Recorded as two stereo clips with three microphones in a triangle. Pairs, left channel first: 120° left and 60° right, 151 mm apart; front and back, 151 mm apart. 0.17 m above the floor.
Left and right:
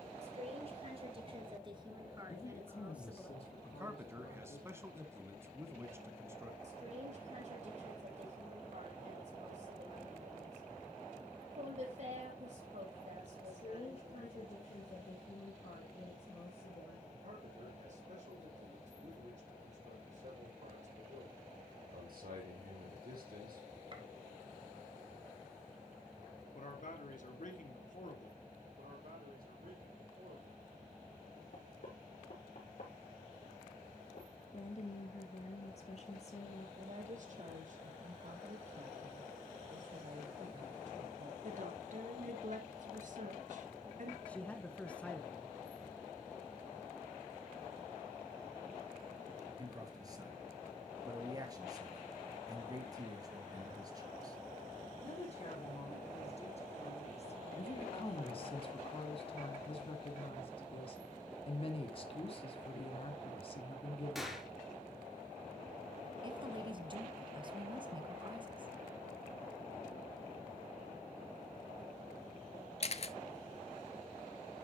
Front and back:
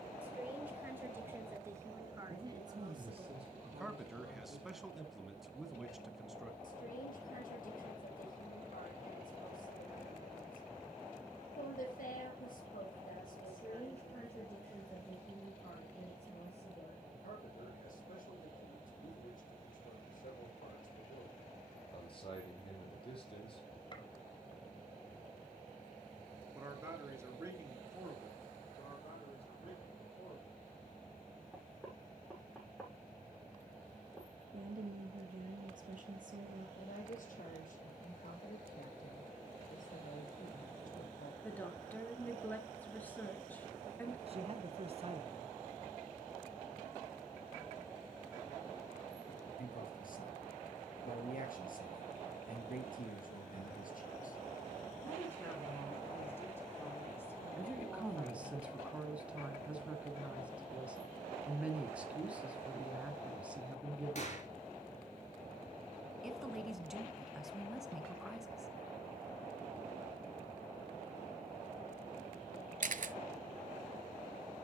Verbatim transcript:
Strange contradictions of the human heart and its possible. A carpenter has special implements with which to construct. Strange contradictions of the human heart and its possible. From the fair who spoke thus, strange contradictions of the human heart and its possible. A carpenter has special implements with which to construct several parts of the work. On sight and in the distance. When our batteries are breaking horribly. When our batteries are breaking horribly. Abandoning her very expression certainly when I discharged and confident captain is the way we have to report. The doctor neglects research. And she had the first sight of it. He puffed his side, but a reaction set, and great tears rolled down his cheeks. What a terrible moment for his deeds of kindness. Every calmness since Ricardo's talk has recognized his voice, and many excuses for the inaccuracy have been given. If the ladies do pick us, we must make our prizes.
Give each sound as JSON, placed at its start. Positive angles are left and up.
{"t": 0.2, "sound": "a woman speaking", "azimuth_deg": -100, "distance_m": 4.0}
{"t": 2.3, "sound": "a woman speaking", "azimuth_deg": 150, "distance_m": 2.0}
{"t": 3.6, "sound": "a man speaking", "azimuth_deg": -95, "distance_m": 1.4}
{"t": 6.6, "sound": "a woman speaking", "azimuth_deg": -20, "distance_m": 6.5}
{"t": 13.4, "sound": "a woman speaking", "azimuth_deg": 80, "distance_m": 3.0}
{"t": 17.1, "sound": "a man speaking", "azimuth_deg": -25, "distance_m": 6.0}
{"t": 21.9, "sound": "a man speaking", "azimuth_deg": -50, "distance_m": 5.5}
{"t": 23.9, "sound": "a gunshot", "azimuth_deg": -35, "distance_m": 1.3}
{"t": 26.6, "sound": "a man speaking", "azimuth_deg": 110, "distance_m": 2.5}
{"t": 28.8, "sound": "a man speaking", "azimuth_deg": -45, "distance_m": 5.5}
{"t": 31.5, "sound": "knocking", "azimuth_deg": 90, "distance_m": 5.5}
{"t": 34.5, "sound": "a woman speaking", "azimuth_deg": 160, "distance_m": 3.5}
{"t": 36.8, "sound": "a woman speaking", "azimuth_deg": -25, "distance_m": 5.5}
{"t": 41.4, "sound": "a woman speaking", "azimuth_deg": -75, "distance_m": 3.0}
{"t": 44.3, "sound": "a man speaking", "azimuth_deg": -165, "distance_m": 1.4}
{"t": 49.6, "sound": "a man speaking", "azimuth_deg": 5, "distance_m": 2.5}
{"t": 55.0, "sound": "a woman speaking", "azimuth_deg": 75, "distance_m": 6.5}
{"t": 57.6, "sound": "a woman speaking", "azimuth_deg": 105, "distance_m": 1.9}
{"t": 64.2, "sound": "a gunshot", "azimuth_deg": 30, "distance_m": 3.0}
{"t": 66.2, "sound": "a woman speaking", "azimuth_deg": -95, "distance_m": 1.5}
{"t": 72.8, "sound": "a camera shutter", "azimuth_deg": 160, "distance_m": 0.6}